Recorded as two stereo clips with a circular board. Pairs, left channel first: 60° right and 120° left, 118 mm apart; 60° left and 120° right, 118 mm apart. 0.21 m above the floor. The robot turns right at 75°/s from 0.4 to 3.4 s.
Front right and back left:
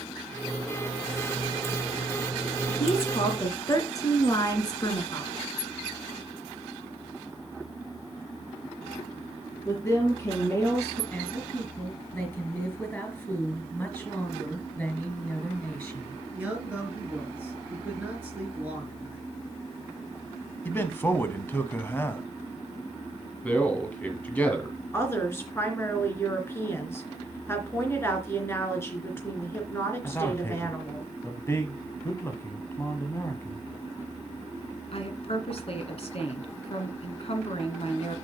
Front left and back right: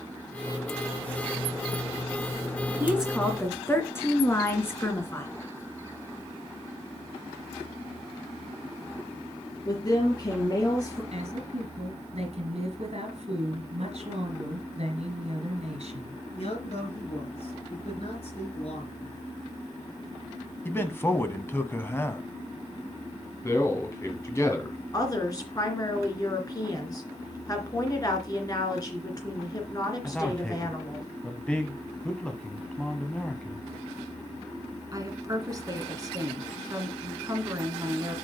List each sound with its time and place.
2.8 s a woman speaking: 50° right, 2 m; by 5.3 s 5° right, 2 m
9.7 s a woman speaking: 10° left, 3.5 m
11.1 s a woman speaking: 130° right, 3 m
16.3 s a man speaking: 45° left, 3.5 m
20.6 s a man speaking: straight ahead, 1.2 m
23.4 s a man speaking: 10° left, 1.5 m
24.9 s a woman speaking: 5° left, 3 m
30.0 s a man speaking: 15° right, 1.1 m
34.9 s a woman speaking: 65° right, 1.9 m